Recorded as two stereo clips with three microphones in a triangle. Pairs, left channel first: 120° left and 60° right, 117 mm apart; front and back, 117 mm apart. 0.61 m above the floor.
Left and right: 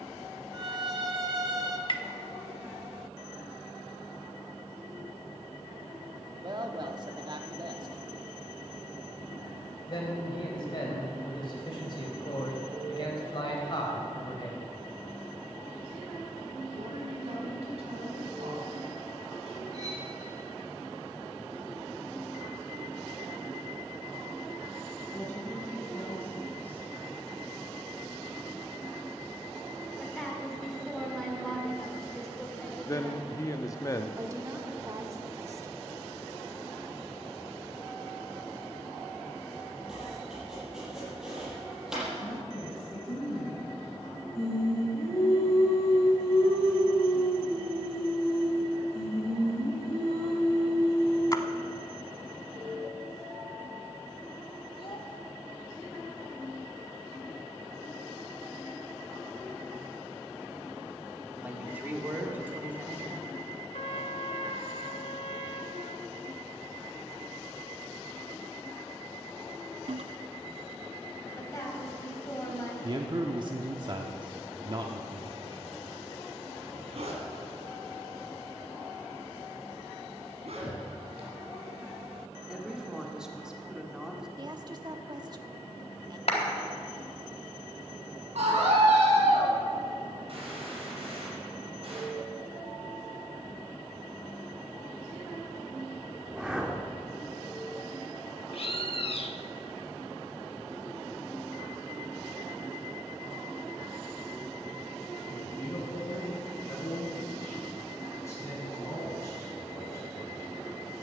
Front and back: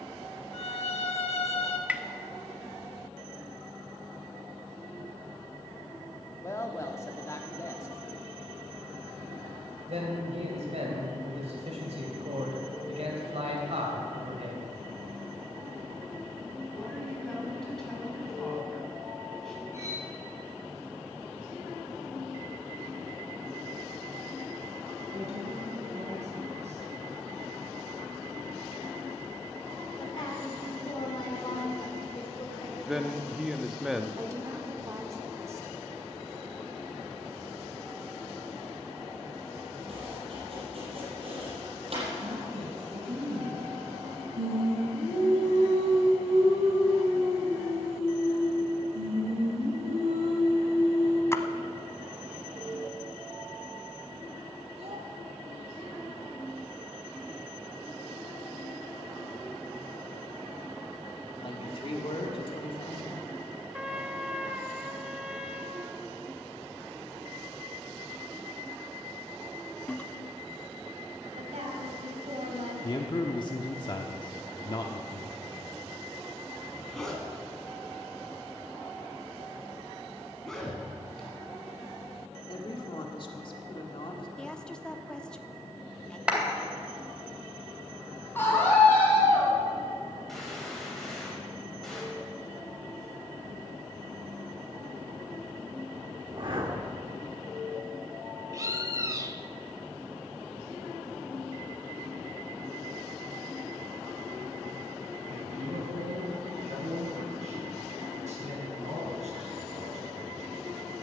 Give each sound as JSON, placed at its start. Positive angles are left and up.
{"t": 0.5, "sound": "a violin", "azimuth_deg": -15, "distance_m": 1.2}
{"t": 1.9, "sound": "tapping", "azimuth_deg": 105, "distance_m": 0.8}
{"t": 6.4, "sound": "a woman speaking", "azimuth_deg": -50, "distance_m": 1.2}
{"t": 9.9, "sound": "a man speaking", "azimuth_deg": 165, "distance_m": 4.0}
{"t": 16.7, "sound": "a woman speaking", "azimuth_deg": -85, "distance_m": 4.5}
{"t": 19.7, "sound": "cutlery clinking", "azimuth_deg": -115, "distance_m": 4.0}
{"t": 25.1, "sound": "a woman speaking", "azimuth_deg": -165, "distance_m": 5.5}
{"t": 30.0, "sound": "a woman speaking", "azimuth_deg": 35, "distance_m": 2.0}
{"t": 32.9, "sound": "a man speaking", "azimuth_deg": 95, "distance_m": 0.7}
{"t": 34.2, "sound": "a woman speaking", "azimuth_deg": -120, "distance_m": 1.2}
{"t": 39.9, "sound": "chopping", "azimuth_deg": -145, "distance_m": 7.0}
{"t": 42.2, "sound": "a woman speaking", "azimuth_deg": 145, "distance_m": 3.5}
{"t": 44.4, "sound": "singing", "azimuth_deg": 180, "distance_m": 6.0}
{"t": 51.3, "sound": "a splash", "azimuth_deg": 65, "distance_m": 0.9}
{"t": 54.8, "sound": "a child speaking", "azimuth_deg": 155, "distance_m": 1.6}
{"t": 61.4, "sound": "a man speaking", "azimuth_deg": 10, "distance_m": 1.9}
{"t": 63.7, "sound": "a trumpet", "azimuth_deg": 100, "distance_m": 0.6}
{"t": 69.9, "sound": "a toilet flushing", "azimuth_deg": -75, "distance_m": 0.6}
{"t": 71.3, "sound": "a woman speaking", "azimuth_deg": 180, "distance_m": 3.5}
{"t": 72.8, "sound": "a man speaking", "azimuth_deg": -30, "distance_m": 0.8}
{"t": 76.5, "sound": "a zipper", "azimuth_deg": -85, "distance_m": 3.0}
{"t": 82.5, "sound": "a woman speaking", "azimuth_deg": 20, "distance_m": 1.7}
{"t": 84.4, "sound": "a woman speaking", "azimuth_deg": -75, "distance_m": 1.0}
{"t": 86.3, "sound": "a clap", "azimuth_deg": 100, "distance_m": 3.0}
{"t": 88.3, "sound": "a scream", "azimuth_deg": -70, "distance_m": 4.0}
{"t": 90.3, "sound": "a gunshot", "azimuth_deg": -90, "distance_m": 3.5}
{"t": 96.2, "sound": "a whoosh", "azimuth_deg": -140, "distance_m": 1.3}
{"t": 98.5, "sound": "a bird", "azimuth_deg": 125, "distance_m": 0.5}
{"t": 105.3, "sound": "a man speaking", "azimuth_deg": -175, "distance_m": 6.0}